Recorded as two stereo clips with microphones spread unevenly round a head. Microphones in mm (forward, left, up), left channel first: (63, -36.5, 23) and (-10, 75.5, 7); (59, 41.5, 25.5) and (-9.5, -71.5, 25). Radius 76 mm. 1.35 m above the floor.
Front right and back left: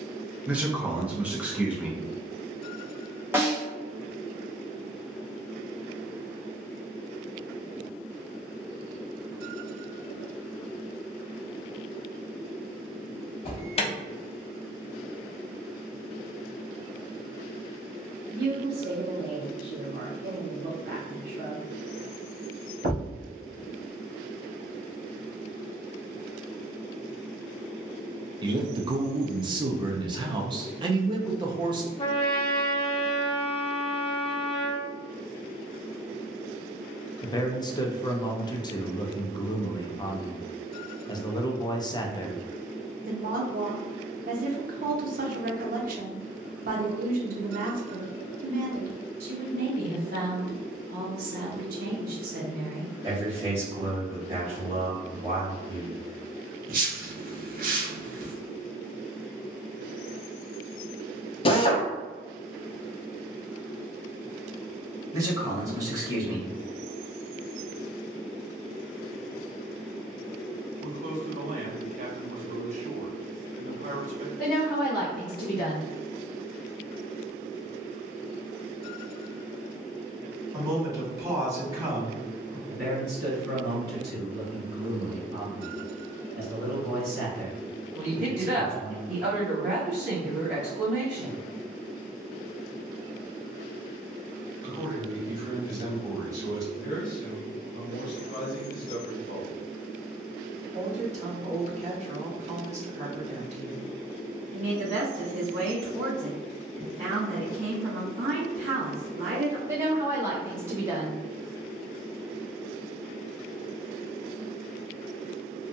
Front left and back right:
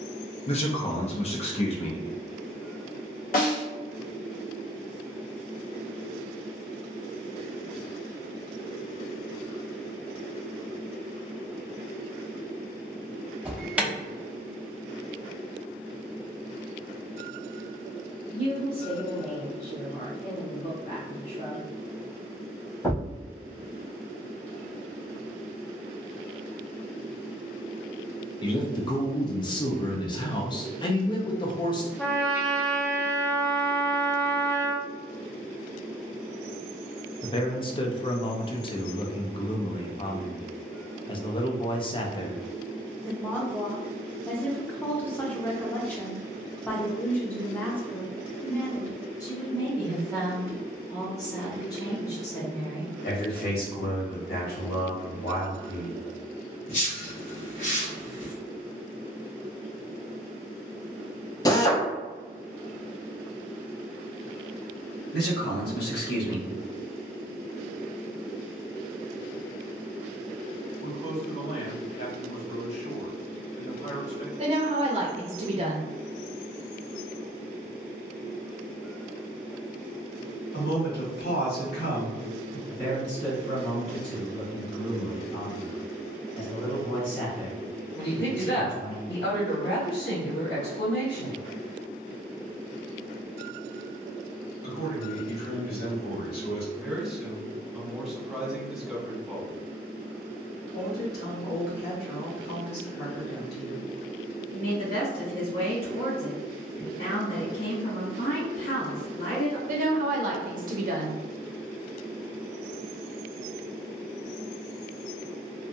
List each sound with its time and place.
0.5 s a man speaking: 55° left, 0.6 m
3.3 s a snare drum: 50° left, 1.0 m
13.4 s an alarm: 50° right, 0.7 m
18.3 s a woman speaking: 115° left, 0.8 m
22.8 s a thud: 130° left, 1.5 m
28.4 s a man speaking: 100° left, 0.5 m
32.0 s a trumpet: 15° right, 0.7 m
37.2 s a man speaking: 5° left, 0.6 m
43.0 s a woman speaking: 135° left, 0.7 m
49.2 s a woman speaking: 130° left, 0.9 m
53.0 s a man speaking: 65° left, 1.6 m
56.7 s a whoosh: 100° left, 0.9 m
61.5 s a drill: 5° right, 0.7 m
65.1 s a man speaking: 55° left, 1.4 m
70.8 s a man speaking: 100° left, 1.1 m
74.4 s a woman speaking: 80° right, 0.7 m
80.5 s a man speaking: 60° left, 1.7 m
82.7 s a man speaking: 120° left, 1.6 m
88.0 s a woman speaking: 75° left, 1.5 m
94.6 s a man speaking: 60° left, 1.6 m
96.8 s a man speaking: 35° right, 1.2 m
100.7 s a woman speaking: 80° left, 1.2 m
104.5 s a woman speaking: 90° left, 1.1 m
109.7 s a woman speaking: 160° right, 0.6 m